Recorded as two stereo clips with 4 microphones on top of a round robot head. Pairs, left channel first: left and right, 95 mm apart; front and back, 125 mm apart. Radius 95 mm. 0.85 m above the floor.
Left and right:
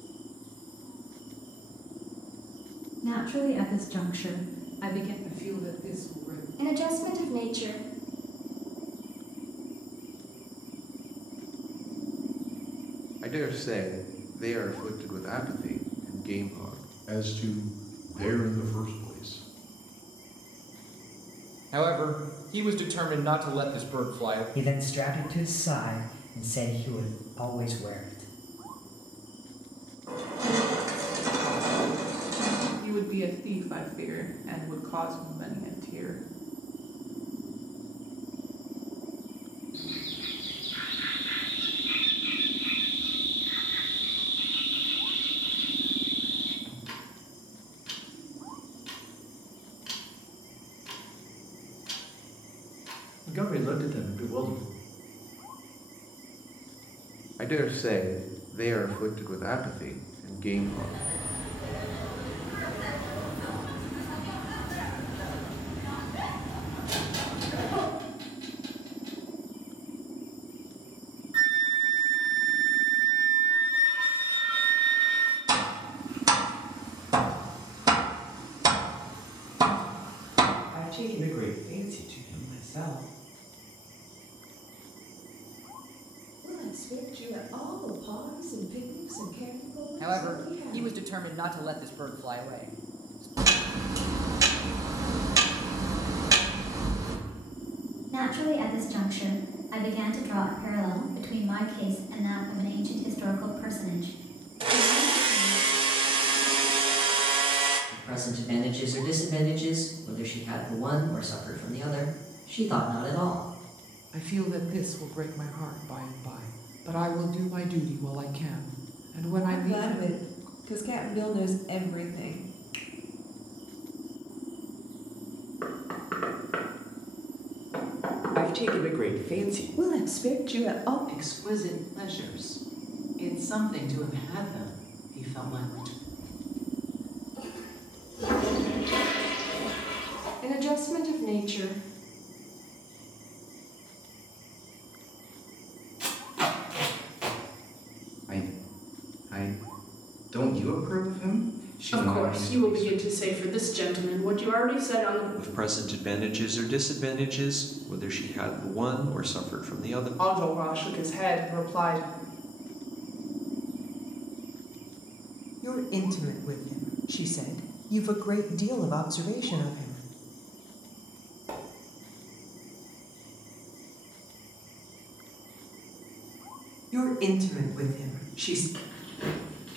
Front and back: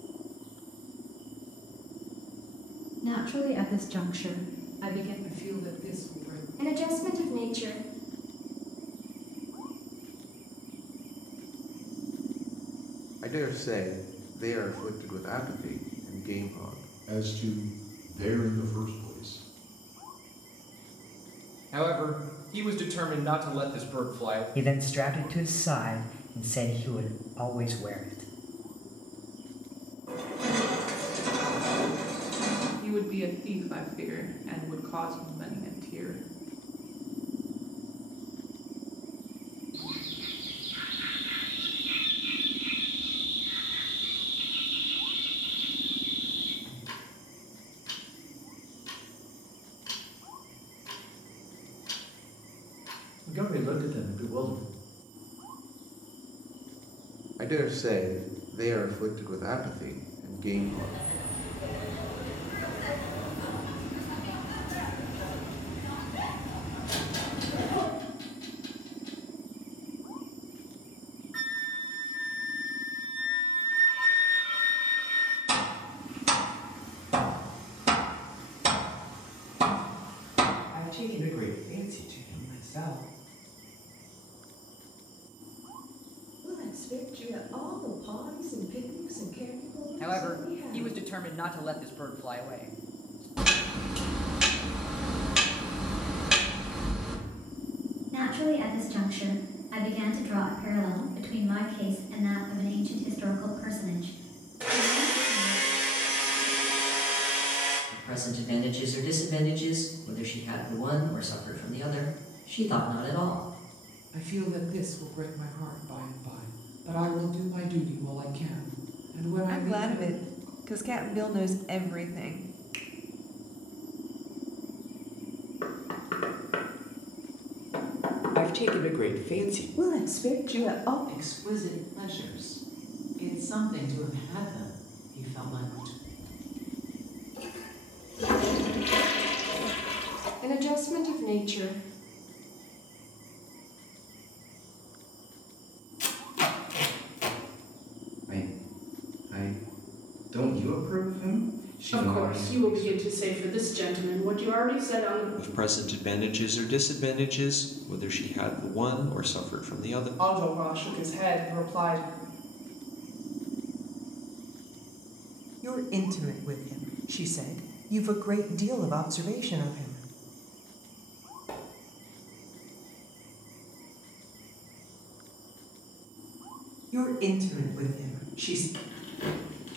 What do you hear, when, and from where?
3.0 s a woman speaking: 20° left, 1.1 m; by 5.1 s 175° left, 1.4 m
5.2 s a woman speaking: 10° right, 1.7 m
6.6 s a woman speaking: 120° right, 1.2 m
13.2 s a man speaking: 15° left, 0.6 m
17.1 s a man speaking: 160° left, 1.6 m
21.7 s a man speaking: 125° right, 0.8 m
24.6 s a man speaking: 75° left, 0.6 m
30.1 s crushing: 135° right, 0.8 m
32.8 s a woman speaking: 100° right, 0.7 m
39.7 s a bird: 155° left, 2 m
46.6 s ticking: 5° right, 1.1 m
53.3 s a man speaking: 175° left, 1.2 m
57.4 s a man speaking: 150° left, 0.7 m
60.5 s laughter: straight ahead, 1.5 m
66.8 s a rattle: 50° right, 1.1 m
71.3 s a flute: 85° right, 1.2 m
75.5 s tapping: 135° right, 1.0 m
80.7 s a woman speaking: 65° right, 2 m
86.4 s a woman speaking: 105° right, 1.8 m
90.0 s a man speaking: 80° right, 0.5 m
93.4 s ticking: 100° right, 0.6 m
98.1 s a woman speaking: 145° right, 2.5 m
104.6 s a blender: 105° right, 0.6 m
107.9 s a man speaking: 10° right, 1.9 m
114.1 s a woman speaking: 165° right, 0.8 m
119.5 s a woman speaking: 95° left, 0.6 m
122.7 s a finger snap: 125° left, 0.8 m
125.6 s knocking: 15° left, 0.7 m
128.3 s a woman speaking: 5° right, 0.6 m
129.8 s a woman speaking: 10° left, 0.5 m
131.1 s a woman speaking: 170° right, 2 m
136.0 s a toilet flushing: 35° left, 0.5 m
140.4 s a woman speaking: 5° left, 0.6 m
146.0 s tape being pulled: 10° right, 0.6 m
148.3 s a man speaking: 175° left, 1.7 m
151.9 s a woman speaking: straight behind, 2 m
155.4 s a man speaking: 5° right, 0.5 m
160.2 s a woman speaking: 165° left, 1.4 m
165.6 s a woman speaking: 120° left, 0.7 m
171.5 s a splash: 50° right, 1.3 m
176.9 s a woman speaking: 175° right, 1.8 m
178.7 s keys jangling: 5° left, 1.5 m